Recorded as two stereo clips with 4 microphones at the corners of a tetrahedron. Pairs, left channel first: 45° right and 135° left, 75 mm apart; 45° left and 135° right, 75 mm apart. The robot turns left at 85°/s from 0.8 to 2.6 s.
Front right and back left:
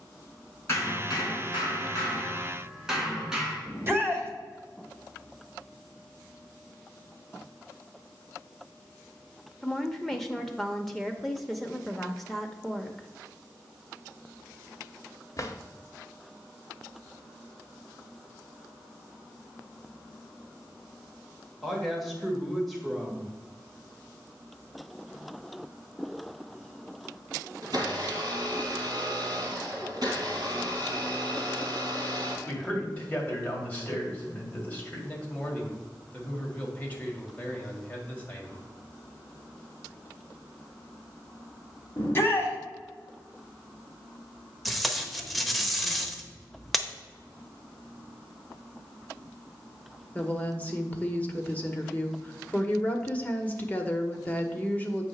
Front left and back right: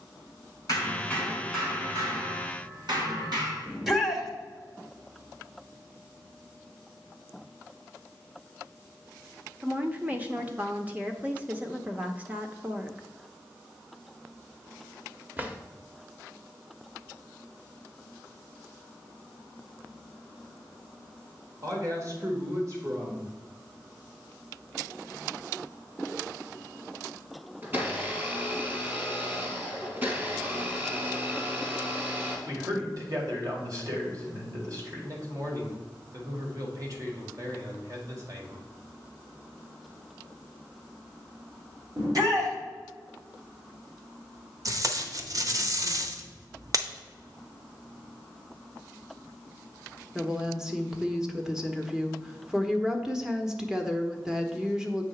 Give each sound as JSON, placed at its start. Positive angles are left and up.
{"t": 0.7, "sound": "hammering", "azimuth_deg": 10, "distance_m": 3.0}
{"t": 3.7, "sound": "a shout", "azimuth_deg": 145, "distance_m": 1.5}
{"t": 9.6, "sound": "a woman speaking", "azimuth_deg": -125, "distance_m": 0.7}
{"t": 15.4, "sound": "a drawer", "azimuth_deg": -70, "distance_m": 0.8}
{"t": 21.6, "sound": "a woman speaking", "azimuth_deg": -130, "distance_m": 1.9}
{"t": 27.6, "sound": "a blender", "azimuth_deg": 165, "distance_m": 2.0}
{"t": 32.5, "sound": "a man speaking", "azimuth_deg": -110, "distance_m": 2.0}
{"t": 35.0, "sound": "a man speaking", "azimuth_deg": -110, "distance_m": 1.8}
{"t": 42.0, "sound": "a shout", "azimuth_deg": -100, "distance_m": 2.5}
{"t": 44.6, "sound": "tape being pulled", "azimuth_deg": -135, "distance_m": 0.8}
{"t": 50.1, "sound": "a woman speaking", "azimuth_deg": -65, "distance_m": 0.9}